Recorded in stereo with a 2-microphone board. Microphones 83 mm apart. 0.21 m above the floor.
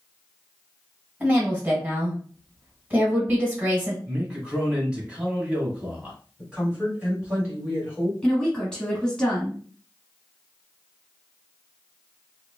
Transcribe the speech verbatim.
The man was dead now. There would be disgrace and Make a cronin to Conal Yoclaw. The comfort and plenty we had hoped. In a week or two it was done.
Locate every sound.
1.2 s a woman speaking: 20° right (ahead or behind), 1.4 m
4.0 s a man speaking: 10° right (ahead or behind), 1.1 m
6.4 s a woman speaking: 10° right (ahead or behind), 1.6 m
8.2 s a woman speaking: 10° left (ahead or behind), 1.4 m